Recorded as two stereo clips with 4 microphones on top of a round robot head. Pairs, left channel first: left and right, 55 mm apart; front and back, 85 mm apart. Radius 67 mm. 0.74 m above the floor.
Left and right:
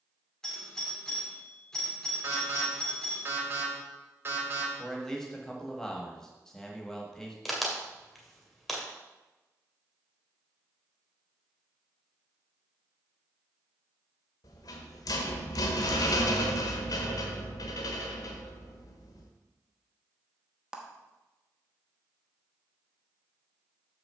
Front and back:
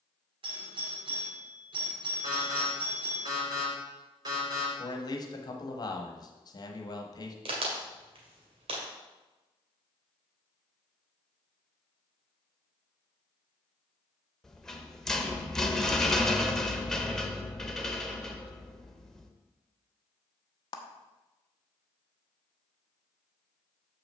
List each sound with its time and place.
0.4 s a doorbell: 165° left, 2.5 m
2.2 s an alarm: 140° right, 3.5 m
4.8 s a man speaking: 10° left, 1.4 m
7.5 s a crack: 175° left, 2 m
14.4 s a rattle: 80° left, 0.9 m
20.7 s a clap: 20° right, 1.0 m